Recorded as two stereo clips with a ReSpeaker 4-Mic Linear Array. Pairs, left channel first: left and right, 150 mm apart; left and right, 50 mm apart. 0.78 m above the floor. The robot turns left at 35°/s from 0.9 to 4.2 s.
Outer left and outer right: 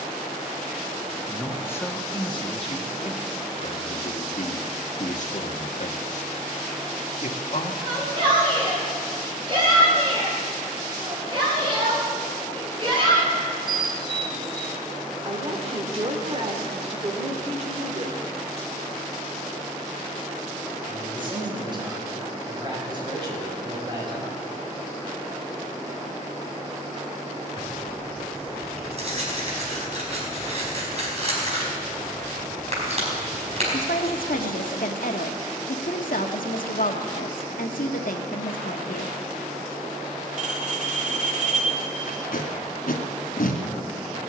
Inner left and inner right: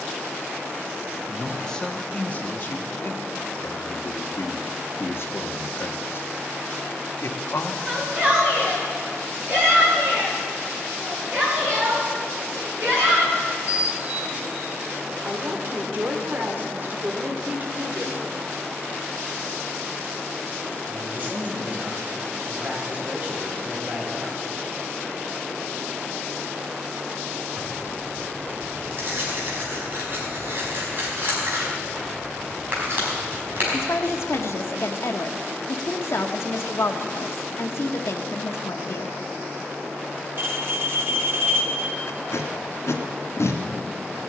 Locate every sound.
1.3 s a man speaking: centre (ahead or behind), 1.3 m; by 7.7 s 55° left (ahead or behind), 1.3 m
7.8 s a shout: 35° right (ahead or behind), 9 m
13.4 s a squeak: 35° right (ahead or behind), 1.2 m
15.2 s a woman speaking: 40° right (ahead or behind), 2 m
20.9 s a man speaking: 30° right (ahead or behind), 5 m
27.6 s tearing paper: 45° right (ahead or behind), 5 m
33.7 s a woman speaking: 65° left (ahead or behind), 1.3 m
40.4 s a bell: 55° right (ahead or behind), 1.9 m
42.1 s tape being pulled: 70° left (ahead or behind), 2.5 m